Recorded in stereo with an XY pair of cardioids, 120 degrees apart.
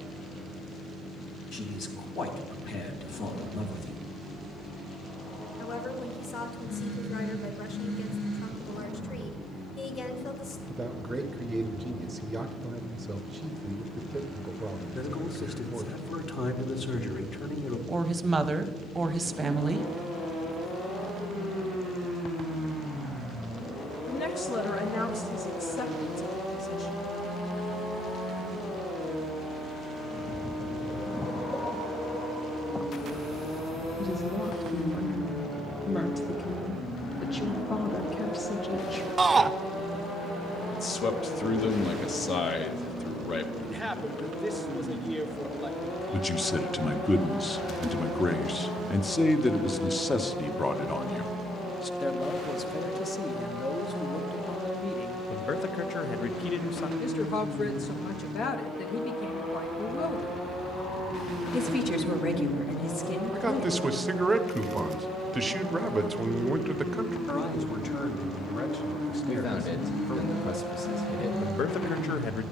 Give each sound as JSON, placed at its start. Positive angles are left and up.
{"t": 1.5, "sound": "a man speaking", "azimuth_deg": 70, "distance_m": 2.5}
{"t": 5.6, "sound": "a woman speaking", "azimuth_deg": 55, "distance_m": 1.7}
{"t": 10.7, "sound": "a man speaking", "azimuth_deg": -10, "distance_m": 0.8}
{"t": 14.9, "sound": "a man speaking", "azimuth_deg": 40, "distance_m": 1.5}
{"t": 17.9, "sound": "a woman speaking", "azimuth_deg": -25, "distance_m": 0.8}
{"t": 24.1, "sound": "a woman speaking", "azimuth_deg": 55, "distance_m": 1.1}
{"t": 30.1, "sound": "a splash", "azimuth_deg": 15, "distance_m": 0.5}
{"t": 34.0, "sound": "a woman speaking", "azimuth_deg": 20, "distance_m": 0.9}
{"t": 39.2, "sound": "a shout", "azimuth_deg": -25, "distance_m": 0.7}
{"t": 40.7, "sound": "a man speaking", "azimuth_deg": 40, "distance_m": 1.0}
{"t": 43.6, "sound": "a man speaking", "azimuth_deg": 5, "distance_m": 0.8}
{"t": 46.1, "sound": "a man speaking", "azimuth_deg": 20, "distance_m": 0.8}
{"t": 52.0, "sound": "a man speaking", "azimuth_deg": 30, "distance_m": 1.0}
{"t": 55.3, "sound": "a man speaking", "azimuth_deg": 45, "distance_m": 0.5}
{"t": 57.0, "sound": "a woman speaking", "azimuth_deg": 60, "distance_m": 1.2}
{"t": 61.5, "sound": "a woman speaking", "azimuth_deg": 55, "distance_m": 1.9}
{"t": 63.3, "sound": "a man speaking", "azimuth_deg": -20, "distance_m": 0.8}
{"t": 67.3, "sound": "a man speaking", "azimuth_deg": 40, "distance_m": 1.3}
{"t": 69.3, "sound": "a man speaking", "azimuth_deg": 50, "distance_m": 0.8}
{"t": 71.4, "sound": "a man speaking", "azimuth_deg": 60, "distance_m": 0.7}